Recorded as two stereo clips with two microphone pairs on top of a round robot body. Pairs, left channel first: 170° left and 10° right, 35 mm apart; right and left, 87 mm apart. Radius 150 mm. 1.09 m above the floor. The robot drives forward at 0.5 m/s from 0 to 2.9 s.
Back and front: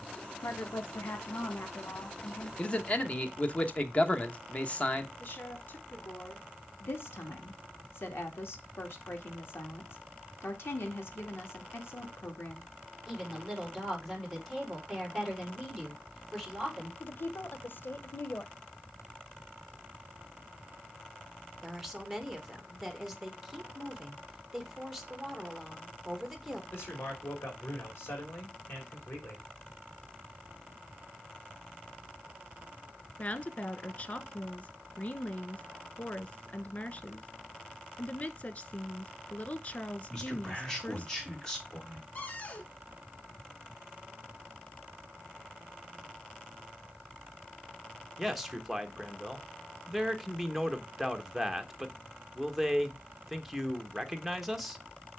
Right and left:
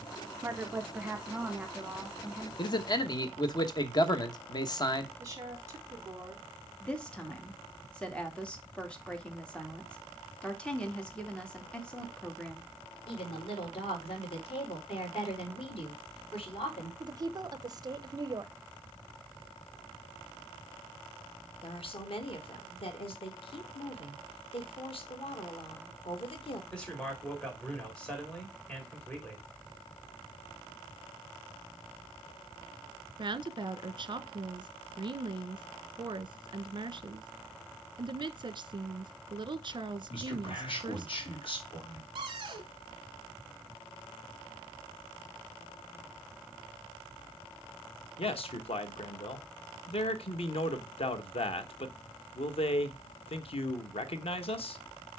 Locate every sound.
0.4 s a woman speaking: 155° left, 0.8 m; by 2.5 s 170° left, 1.8 m
2.6 s a man speaking: 130° right, 1.1 m; by 5.1 s 135° right, 1.2 m
5.2 s a woman speaking: 145° left, 3.5 m
6.8 s a woman speaking: 170° right, 2 m
13.1 s a woman speaking: 105° right, 4.5 m
17.0 s a woman speaking: 135° left, 0.7 m
21.6 s a woman speaking: 95° right, 2 m
26.7 s a man speaking: 170° right, 4.5 m
33.2 s a woman speaking: 120° left, 1.3 m
40.1 s a man speaking: 115° right, 5.5 m
42.1 s a cupboard door: 125° left, 1.6 m
48.2 s a man speaking: 100° right, 1.3 m